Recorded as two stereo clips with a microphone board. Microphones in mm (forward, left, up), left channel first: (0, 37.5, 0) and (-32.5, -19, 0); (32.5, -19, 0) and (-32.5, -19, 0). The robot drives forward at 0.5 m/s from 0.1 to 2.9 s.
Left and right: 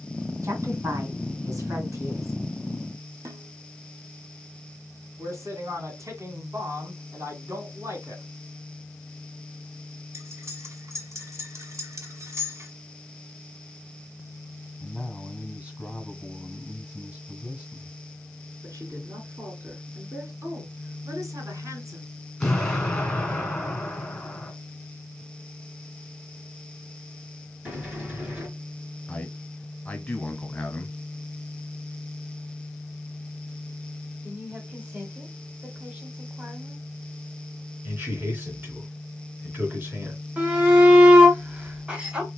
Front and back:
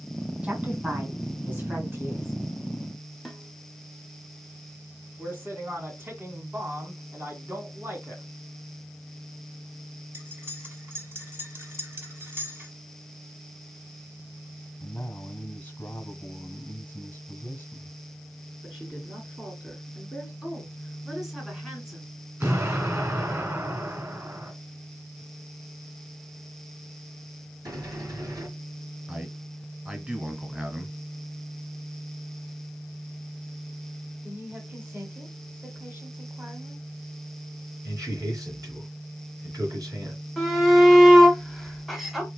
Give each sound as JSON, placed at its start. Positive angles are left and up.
{"t": 0.4, "sound": "a woman speaking", "azimuth_deg": -110, "distance_m": 2.5}
{"t": 3.2, "sound": "a snare drum", "azimuth_deg": -90, "distance_m": 1.5}
{"t": 5.2, "sound": "a man speaking", "azimuth_deg": -135, "distance_m": 1.7}
{"t": 10.1, "sound": "cutlery clinking", "azimuth_deg": -140, "distance_m": 1.1}
{"t": 14.8, "sound": "a man speaking", "azimuth_deg": -50, "distance_m": 1.6}
{"t": 18.6, "sound": "a woman speaking", "azimuth_deg": -115, "distance_m": 2.5}
{"t": 20.4, "sound": "a woman speaking", "azimuth_deg": -100, "distance_m": 2.5}
{"t": 22.4, "sound": "an explosion", "azimuth_deg": 140, "distance_m": 2.5}
{"t": 27.6, "sound": "a sliding door", "azimuth_deg": 165, "distance_m": 4.0}
{"t": 29.1, "sound": "a man speaking", "azimuth_deg": 120, "distance_m": 1.3}
{"t": 34.2, "sound": "a woman speaking", "azimuth_deg": -165, "distance_m": 1.2}
{"t": 37.8, "sound": "a man speaking", "azimuth_deg": -175, "distance_m": 3.0}
{"t": 40.4, "sound": "a shout", "azimuth_deg": -95, "distance_m": 1.2}